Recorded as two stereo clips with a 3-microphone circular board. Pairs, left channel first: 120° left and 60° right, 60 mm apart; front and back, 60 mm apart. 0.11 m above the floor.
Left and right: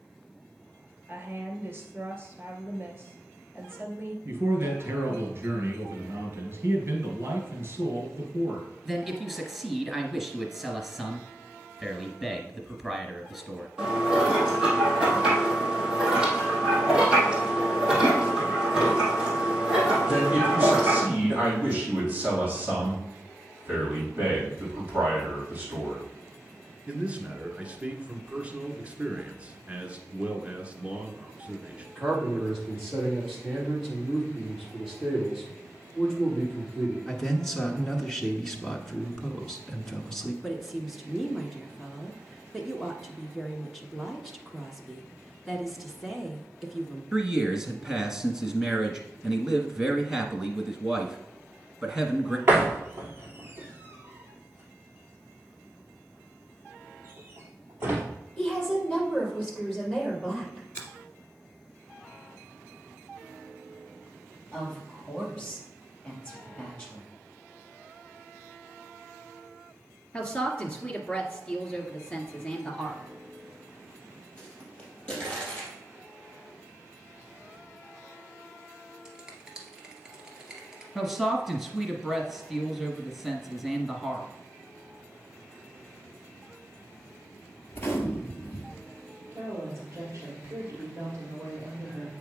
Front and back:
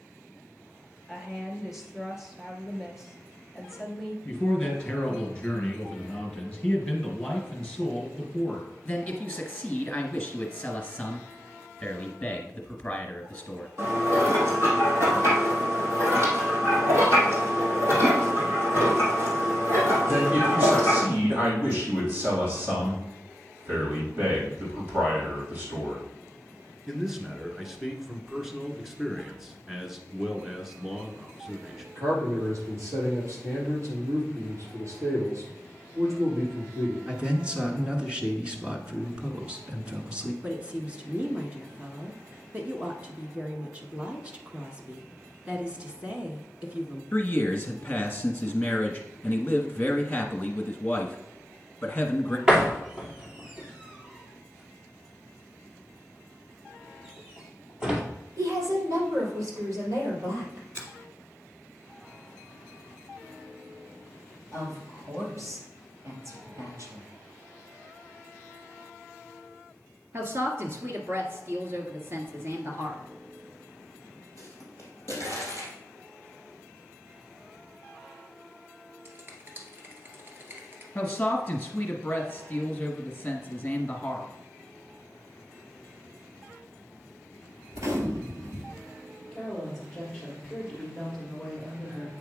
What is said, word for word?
A hand is thrust out of the mist, and suddenly... Before that terrible journey over the mountains, he had been the life and soul of the port. Then if you succeed, I wish you would sell us some, fairly begged the proprietor of the store. Then if you succeed, I wish you would sell us some, fairly begged the proprietor of the store. In this matter, I speak from personal experience, as well as long observation. Carpenter has been setting up standards and roof beams for the stables, which will be completed. I then sought another shady spot for repose and fell asleep. But it seems to me, my dear fellow, that you ought to be very much obliged to Crosby. That is to say, if you've... Three years had passed since his marriage, and he lived very happily with his wife. But heaven gripped him. He has a number of whiskers, and they are black. Of course, answered the bachelor. How soft and sweet a breath steals over the senses and the heart. How soft and sweet a breath steals over the senses and the heart. Caroline's objection appeared to be felt in the way under her.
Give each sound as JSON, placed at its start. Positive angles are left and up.
{"t": 1.1, "sound": "a woman speaking", "azimuth_deg": -95, "distance_m": 2.5}
{"t": 4.2, "sound": "a man speaking", "azimuth_deg": -65, "distance_m": 2.0}
{"t": 8.8, "sound": "a man speaking", "azimuth_deg": 30, "distance_m": 1.1}
{"t": 13.8, "sound": "dishes clattering", "azimuth_deg": -135, "distance_m": 2.5}
{"t": 20.1, "sound": "a man speaking", "azimuth_deg": -125, "distance_m": 3.5}
{"t": 26.9, "sound": "a man speaking", "azimuth_deg": -100, "distance_m": 1.1}
{"t": 31.9, "sound": "a man speaking", "azimuth_deg": -150, "distance_m": 3.5}
{"t": 37.1, "sound": "a man speaking", "azimuth_deg": 180, "distance_m": 1.1}
{"t": 40.4, "sound": "a woman speaking", "azimuth_deg": -150, "distance_m": 1.1}
{"t": 47.1, "sound": "a man speaking", "azimuth_deg": 10, "distance_m": 1.1}
{"t": 52.5, "sound": "a door slam", "azimuth_deg": -110, "distance_m": 2.5}
{"t": 58.4, "sound": "a woman speaking", "azimuth_deg": -160, "distance_m": 3.5}
{"t": 60.8, "sound": "a finger snap", "azimuth_deg": 160, "distance_m": 1.9}
{"t": 64.5, "sound": "a woman speaking", "azimuth_deg": -170, "distance_m": 3.0}
{"t": 70.1, "sound": "a woman speaking", "azimuth_deg": -175, "distance_m": 1.5}
{"t": 74.4, "sound": "a pop", "azimuth_deg": -170, "distance_m": 3.0}
{"t": 79.0, "sound": "a finger snap", "azimuth_deg": -135, "distance_m": 1.7}
{"t": 81.0, "sound": "a woman speaking", "azimuth_deg": 30, "distance_m": 1.1}
{"t": 87.7, "sound": "a gunshot", "azimuth_deg": 165, "distance_m": 0.9}
{"t": 89.3, "sound": "a woman speaking", "azimuth_deg": -85, "distance_m": 2.5}